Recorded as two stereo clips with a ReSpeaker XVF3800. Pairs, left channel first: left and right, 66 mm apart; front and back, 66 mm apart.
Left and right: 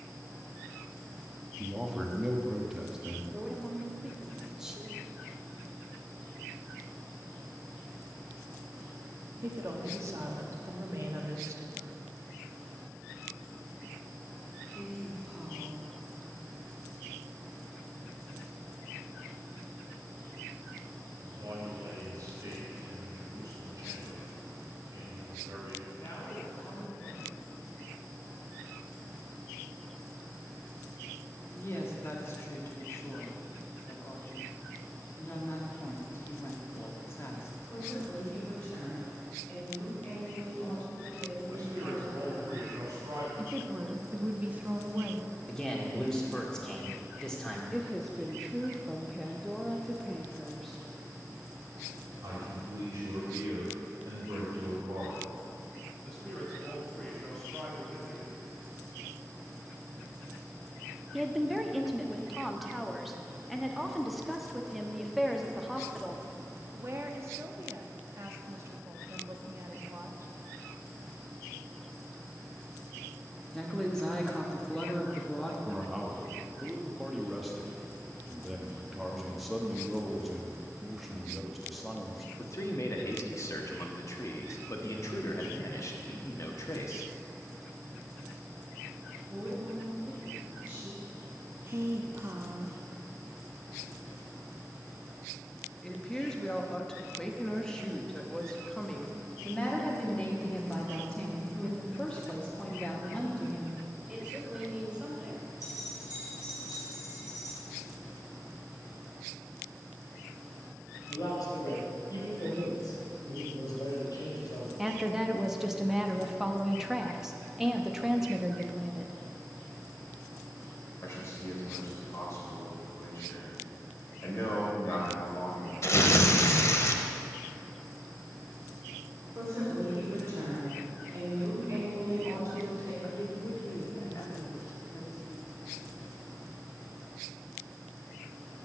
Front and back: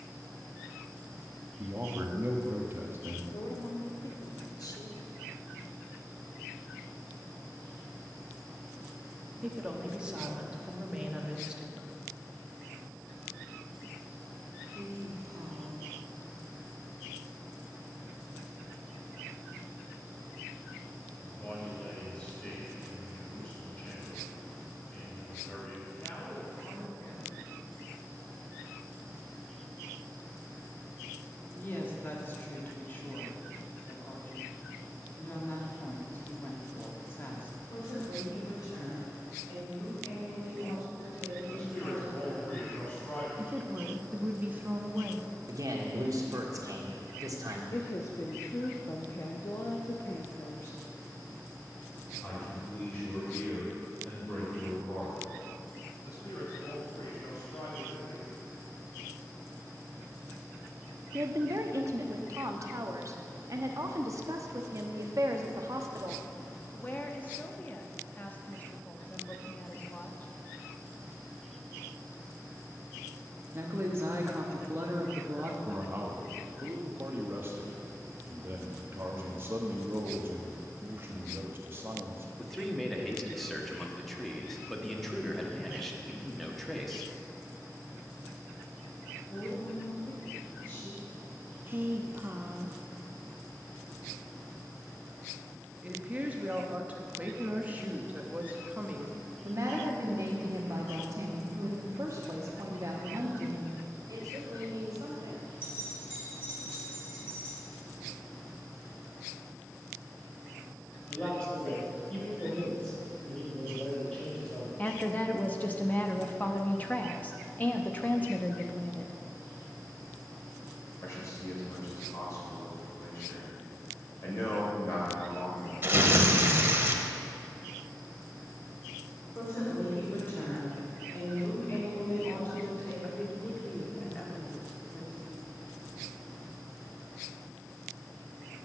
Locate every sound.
1.6 s a man speaking: 165° right, 1.0 m
3.3 s a woman speaking: 10° right, 1.1 m
9.4 s a woman speaking: 110° right, 1.1 m
14.7 s a woman speaking: 175° left, 1.7 m
21.2 s a man speaking: 65° right, 3 m
26.0 s a man speaking: 50° left, 3 m
31.5 s a woman speaking: 50° left, 1.5 m
37.7 s a woman speaking: 20° left, 3.5 m
41.5 s a man speaking: 75° right, 3 m
43.4 s a woman speaking: 140° right, 0.8 m
45.5 s a man speaking: 170° left, 1.7 m
47.7 s a woman speaking: 5° left, 0.6 m
52.2 s a man speaking: 70° right, 2.5 m
56.0 s a man speaking: 5° left, 3 m
61.1 s a woman speaking: straight behind, 0.8 m
66.7 s a woman speaking: 55° right, 0.9 m
73.5 s a woman speaking: 165° left, 0.8 m
75.7 s a man speaking: straight behind, 0.9 m
82.4 s a man speaking: 90° left, 1.1 m
89.3 s a woman speaking: 35° right, 1.3 m
91.7 s a woman speaking: 130° right, 0.8 m
95.8 s a woman speaking: 155° left, 0.9 m
99.4 s a woman speaking: 165° left, 1.1 m
104.1 s a woman speaking: 165° right, 2.5 m
105.6 s keys jangling: 60° left, 3.5 m
111.1 s a man speaking: 70° left, 3.5 m
114.8 s a woman speaking: 10° right, 0.6 m
121.0 s a man speaking: 40° left, 2.5 m
125.8 s tearing paper: 130° left, 0.9 m
129.3 s a woman speaking: 55° right, 3 m
133.0 s a woman speaking: 70° left, 1.7 m